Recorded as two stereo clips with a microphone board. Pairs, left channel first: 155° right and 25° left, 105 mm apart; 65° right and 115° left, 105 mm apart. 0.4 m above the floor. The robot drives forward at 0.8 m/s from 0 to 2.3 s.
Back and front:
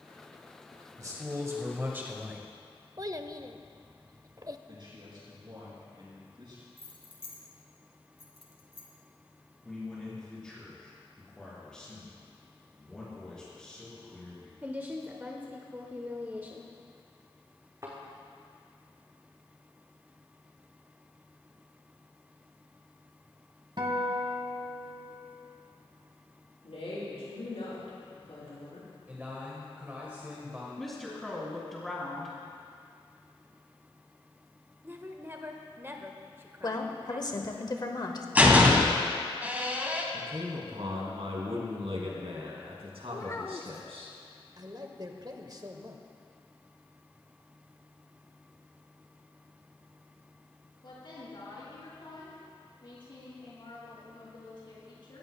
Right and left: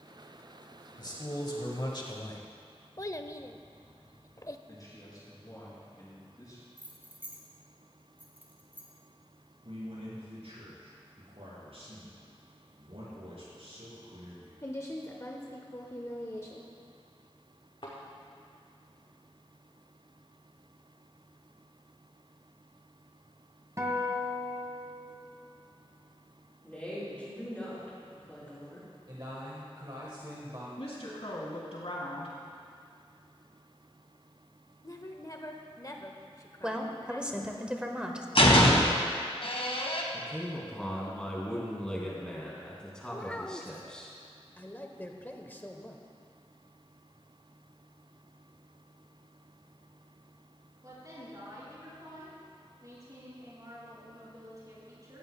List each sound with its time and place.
1.0 s a man speaking: 25° right, 2 m; by 2.5 s 50° right, 1.5 m
3.0 s a child speaking: 20° right, 0.7 m
4.7 s a man speaking: 15° right, 5.5 m
6.8 s keys jangling: straight behind, 1.8 m
9.6 s a man speaking: 120° left, 5.5 m
14.6 s a woman speaking: 35° right, 1.0 m
17.8 s a thud: 35° right, 3.5 m
23.8 s a guitar: 55° left, 2 m
26.6 s a woman speaking: 145° right, 6 m
29.1 s a man speaking: 90° left, 1.9 m
30.8 s a woman speaking: 70° right, 4 m
34.8 s a woman speaking: 35° right, 1.1 m
36.6 s a woman speaking: 170° right, 1.3 m
38.4 s a door slam: 50° right, 1.8 m
40.1 s a man speaking: 10° left, 3 m
43.1 s a child speaking: 135° right, 0.6 m
44.6 s a man speaking: 5° right, 1.1 m
50.8 s a woman speaking: 165° left, 6 m